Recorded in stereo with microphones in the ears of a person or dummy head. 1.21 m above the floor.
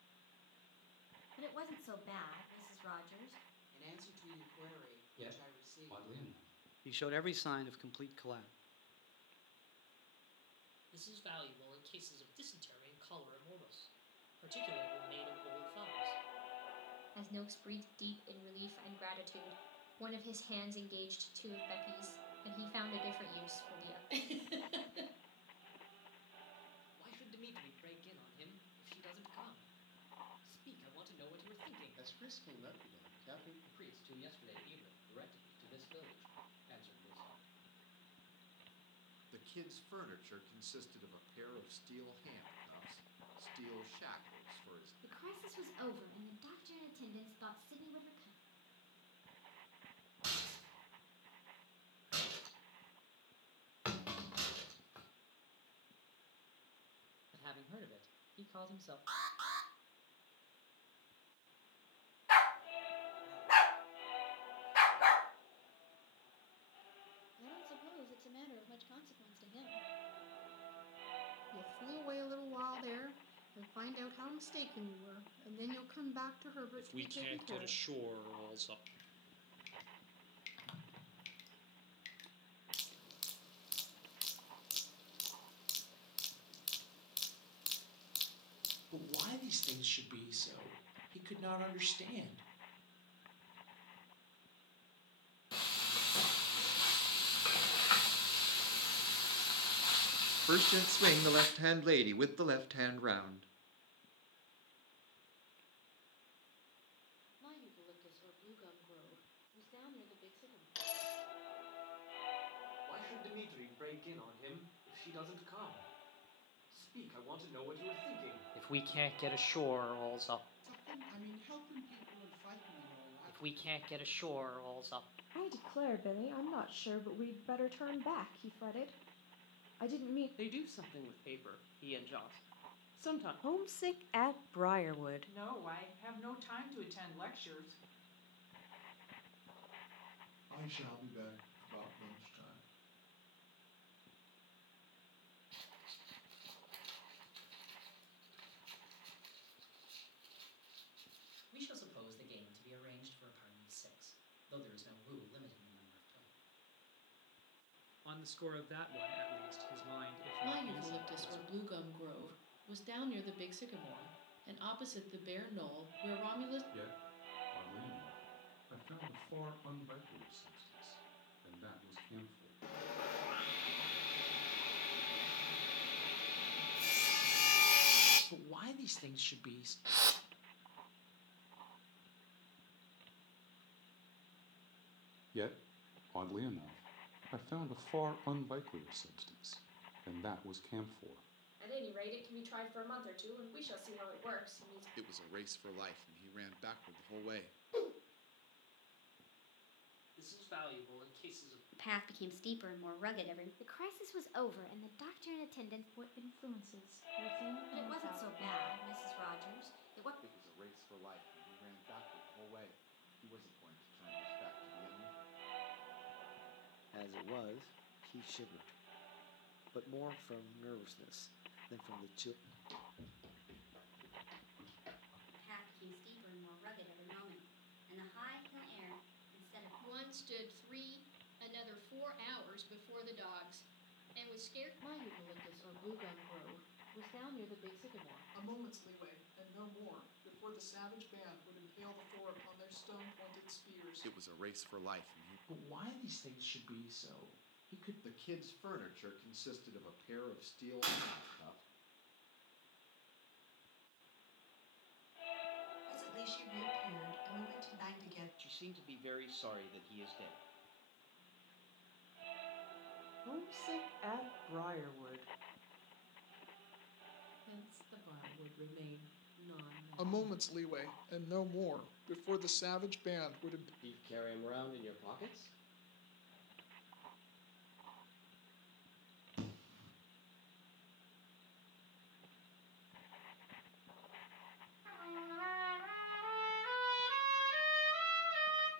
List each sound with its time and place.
1.4 s a woman speaking: 60° left (ahead or behind), 1.5 m
3.7 s a woman speaking: 15° right (ahead or behind), 4.5 m
5.2 s a man speaking: 20° right (ahead or behind), 3.5 m
6.8 s a man speaking: 55° left (ahead or behind), 0.6 m
10.9 s a man speaking: 30° right (ahead or behind), 1.8 m
17.1 s a woman speaking: 15° right (ahead or behind), 1.7 m
24.1 s a giggle: 35° right (ahead or behind), 2 m
27.0 s a man speaking: 50° left (ahead or behind), 1.9 m
32.0 s a man speaking: 20° right (ahead or behind), 2 m
33.6 s a man speaking: 45° left (ahead or behind), 2.5 m
39.3 s a man speaking: 70° right (ahead or behind), 1.4 m
45.0 s a woman speaking: 75° right (ahead or behind), 1.4 m
50.2 s a rattle: 80° right, 3 m
53.9 s a clunk: 10° right (ahead or behind), 2.5 m
57.3 s a man speaking: 20° right (ahead or behind), 1.4 m
59.1 s an alarm: 70° right (ahead or behind), 1.5 m
62.3 s a dog barking: 55° left (ahead or behind), 2.5 m
67.4 s a woman speaking: 30° left (ahead or behind), 1.6 m
71.5 s a woman speaking: 15° right (ahead or behind), 1.3 m
76.8 s a man speaking: 30° right (ahead or behind), 0.7 m
78.9 s dripping: 40° left (ahead or behind), 1.8 m
82.7 s dripping: 5° left (ahead or behind), 1.3 m
88.9 s a man speaking: 40° right (ahead or behind), 3 m
95.5 s frying: 25° left (ahead or behind), 1.8 m
100.5 s a woman speaking: 60° right (ahead or behind), 0.6 m
107.4 s a woman speaking: 25° left (ahead or behind), 3 m
110.8 s a dropped coin: 75° left (ahead or behind), 3.5 m
112.9 s a man speaking: 20° right (ahead or behind), 2 m
118.5 s a man speaking: 15° left (ahead or behind), 0.6 m
120.6 s a woman speaking: 50° right (ahead or behind), 2 m
123.3 s a man speaking: 10° right (ahead or behind), 0.7 m
125.3 s a woman speaking: 70° left (ahead or behind), 0.8 m
130.4 s a woman speaking: 45° left (ahead or behind), 1.1 m
133.4 s a woman speaking: 40° left (ahead or behind), 0.6 m
135.3 s a woman speaking: 10° left (ahead or behind), 3 m
140.5 s a man speaking: 75° right (ahead or behind), 2.5 m
145.5 s scissors: 25° right (ahead or behind), 1.9 m
151.5 s a man speaking: 55° right (ahead or behind), 4 m
158.1 s a man speaking: 55° right (ahead or behind), 0.7 m
160.4 s a woman speaking: 40° right (ahead or behind), 2 m
166.7 s a man speaking: 75° right (ahead or behind), 2 m
172.6 s sawing: 45° left (ahead or behind), 1.1 m
178.3 s a man speaking: 75° left (ahead or behind), 1.0 m
179.8 s a whoosh: 15° right (ahead or behind), 0.7 m
185.3 s a man speaking: 20° right (ahead or behind), 0.6 m
191.6 s a woman speaking: 15° right (ahead or behind), 3.5 m
195.0 s a man speaking: 45° right (ahead or behind), 0.5 m
197.7 s a whoosh: 10° left (ahead or behind), 2.5 m
200.2 s a man speaking: 60° left (ahead or behind), 3 m
201.7 s a woman speaking: 70° left (ahead or behind), 1.4 m
203.6 s a woman speaking: 55° left (ahead or behind), 1.0 m
206.0 s a woman speaking: 10° left (ahead or behind), 1.3 m
207.7 s a woman speaking: 80° left, 2 m
210.2 s a man speaking: 15° right (ahead or behind), 1.2 m
216.9 s a man speaking: 60° left (ahead or behind), 0.6 m
222.4 s running footsteps: 50° right (ahead or behind), 3 m; by 225.2 s 10° right (ahead or behind), 5.5 m
225.3 s a woman speaking: 60° right (ahead or behind), 4.5 m
229.8 s a woman speaking: 50° right (ahead or behind), 2 m
234.8 s a woman speaking: 15° left (ahead or behind), 1.8 m
238.3 s a woman speaking: 85° left, 3.5 m
244.0 s a man speaking: 75° right (ahead or behind), 0.5 m
245.5 s a man speaking: 20° right (ahead or behind), 1.7 m
248.0 s a man speaking: 70° left (ahead or behind), 1.6 m
250.8 s a gunshot: 80° right, 2.5 m
255.9 s a woman speaking: 75° left (ahead or behind), 4 m
258.4 s a man speaking: 35° right (ahead or behind), 1.0 m
263.2 s a woman speaking: 20° right (ahead or behind), 1.5 m
267.5 s a woman speaking: 75° right (ahead or behind), 1.7 m
270.0 s a woman speaking: 50° left (ahead or behind), 0.8 m
273.8 s a man speaking: 40° left (ahead or behind), 1.4 m
279.4 s an explosion: 60° right (ahead or behind), 1.4 m
284.9 s a trumpet: 15° right (ahead or behind), 4.5 m